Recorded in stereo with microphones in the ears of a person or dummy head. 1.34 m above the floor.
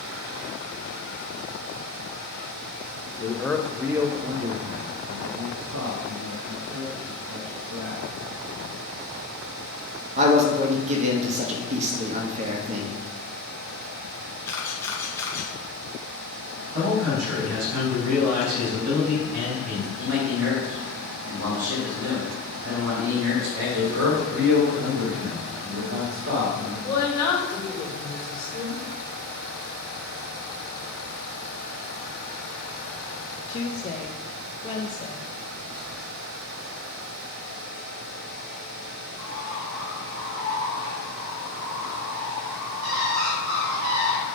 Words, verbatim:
The earth reeled under him, and he saw I wasn't going to give in to such a beastly, unfair thing. The whole country has come to realize his ability and him. You make me nervous. While the ship is doing it, I don't want any nervous. The earth reeled under him, and would not stop. Why not? Tuesday, Wednesday.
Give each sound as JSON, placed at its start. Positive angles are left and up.
{"t": 3.2, "sound": "a man speaking", "side_deg": 25, "distance_m": 0.9}
{"t": 10.2, "sound": "a man speaking", "side_deg": -30, "distance_m": 1.4}
{"t": 14.5, "sound": "a camera shutter", "side_deg": 25, "distance_m": 1.5}
{"t": 16.7, "sound": "a man speaking", "side_deg": -90, "distance_m": 4.0}
{"t": 20.0, "sound": "a man speaking", "side_deg": -85, "distance_m": 3.5}
{"t": 23.7, "sound": "a man speaking", "side_deg": -80, "distance_m": 4.0}
{"t": 26.8, "sound": "a woman speaking", "side_deg": 30, "distance_m": 3.0}
{"t": 33.5, "sound": "a woman speaking", "side_deg": 35, "distance_m": 0.8}
{"t": 39.2, "sound": "a bird", "side_deg": -85, "distance_m": 3.5}